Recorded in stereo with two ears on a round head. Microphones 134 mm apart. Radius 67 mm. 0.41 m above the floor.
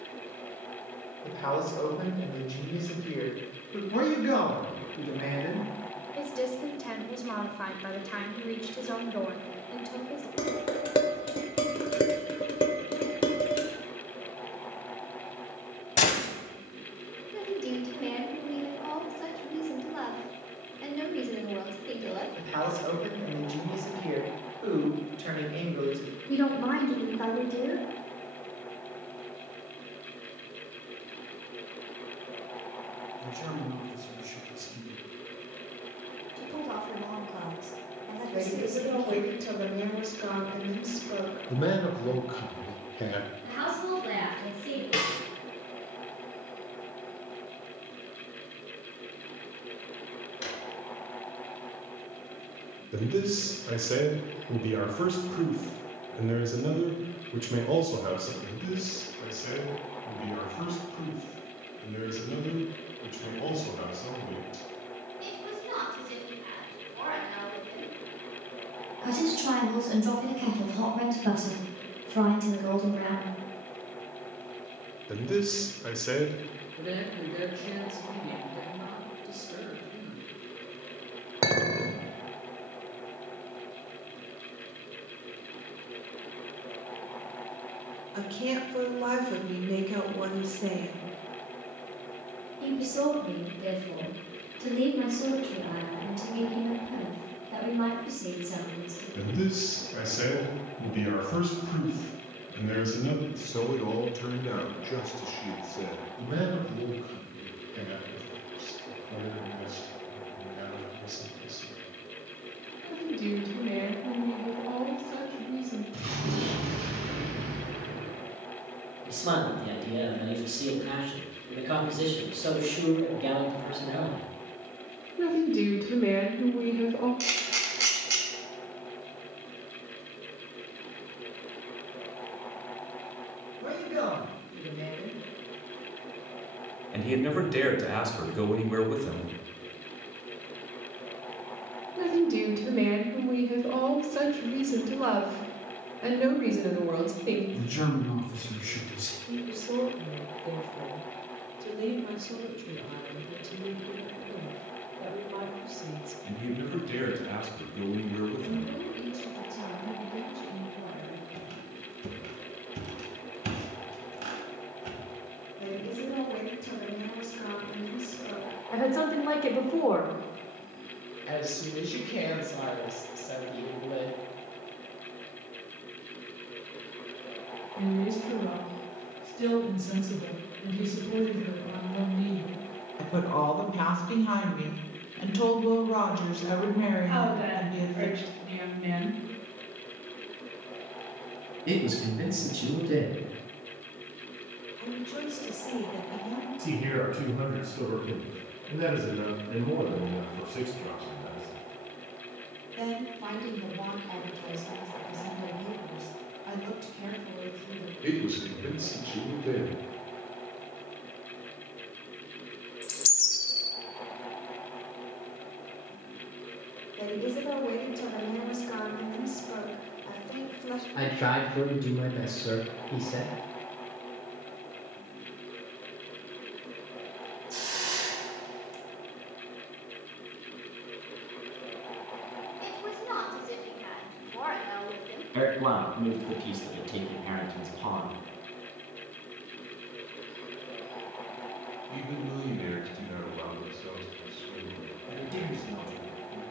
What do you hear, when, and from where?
1.2 s a man speaking: 30° left (ahead or behind), 1.7 m
3.9 s a man speaking: 65° left (ahead or behind), 2 m
6.2 s a woman speaking: 5° left (ahead or behind), 1.1 m
10.4 s dishes clattering: 35° left (ahead or behind), 0.8 m
16.0 s a gunshot: 50° left (ahead or behind), 0.7 m
17.3 s a woman speaking: 5° left (ahead or behind), 1.3 m
22.4 s a man speaking: 45° right (ahead or behind), 1.7 m
26.3 s a woman speaking: 15° left (ahead or behind), 1.3 m
33.2 s a man speaking: 25° right (ahead or behind), 1.7 m
36.4 s a woman speaking: 40° right (ahead or behind), 1.8 m
38.3 s a woman speaking: 45° right (ahead or behind), 1.8 m
41.5 s a man speaking: 40° left (ahead or behind), 0.9 m
43.4 s a woman speaking: 75° right (ahead or behind), 4 m
44.9 s a snare drum: 50° left (ahead or behind), 1.5 m
50.4 s a drawer: 55° left (ahead or behind), 1.6 m
52.9 s a man speaking: 40° right (ahead or behind), 0.9 m
58.4 s a man speaking: 55° left (ahead or behind), 2.5 m
65.2 s a woman speaking: 50° right (ahead or behind), 3.5 m
69.0 s a woman speaking: 60° right (ahead or behind), 2 m
75.1 s a man speaking: 5° left (ahead or behind), 0.9 m
76.8 s a woman speaking: 25° right (ahead or behind), 1.0 m
81.4 s a clink: 20° right (ahead or behind), 0.8 m
88.1 s a woman speaking: 35° right (ahead or behind), 1.2 m
92.6 s a woman speaking: 50° right (ahead or behind), 3.5 m
99.2 s a man speaking: 60° left (ahead or behind), 2.5 m
103.3 s a man speaking: 20° left (ahead or behind), 0.9 m
106.2 s a man speaking: 60° right (ahead or behind), 3 m
112.8 s a woman speaking: 35° right (ahead or behind), 1.8 m
115.9 s an explosion: 45° right (ahead or behind), 4 m
119.0 s a man speaking: 55° right (ahead or behind), 2.5 m
125.2 s a woman speaking: 15° left (ahead or behind), 0.8 m
127.2 s a camera shutter: 20° right (ahead or behind), 1.7 m
133.6 s a man speaking: 70° right (ahead or behind), 3.5 m
136.9 s a man speaking: centre (ahead or behind), 1.4 m
142.0 s a woman speaking: 20° right (ahead or behind), 1.2 m
147.5 s a man speaking: 60° left (ahead or behind), 2.5 m
149.3 s a woman speaking: 35° right (ahead or behind), 1.1 m
156.2 s a man speaking: 45° right (ahead or behind), 1.9 m
158.4 s a woman speaking: 60° right (ahead or behind), 2.0 m
161.3 s a squeak: 45° right (ahead or behind), 0.9 m
165.6 s a woman speaking: 60° left (ahead or behind), 3 m
168.7 s a woman speaking: 20° left (ahead or behind), 1.0 m
171.3 s a woman speaking: 45° left (ahead or behind), 1.7 m
177.8 s a woman speaking: 65° right (ahead or behind), 4 m
183.0 s a woman speaking: 35° left (ahead or behind), 1.1 m
187.1 s a woman speaking: 50° right (ahead or behind), 2 m
191.7 s a man speaking: 70° right (ahead or behind), 3.5 m
194.8 s a woman speaking: 45° left (ahead or behind), 1.2 m
196.6 s a man speaking: 50° right (ahead or behind), 4 m
202.8 s a woman speaking: 25° right (ahead or behind), 2.5 m
208.0 s a man speaking: 10° right (ahead or behind), 1.5 m
212.8 s a bird: 65° left (ahead or behind), 0.9 m
217.0 s a woman speaking: 30° left (ahead or behind), 1.4 m
220.9 s a man speaking: 30° left (ahead or behind), 1.0 m
227.5 s a hiss: 30° right (ahead or behind), 1.1 m
232.6 s a woman speaking: 15° left (ahead or behind), 1.0 m
235.3 s a man speaking: 40° right (ahead or behind), 3 m
241.9 s a man speaking: 30° right (ahead or behind), 1.6 m
245.1 s a man speaking: 60° right (ahead or behind), 2 m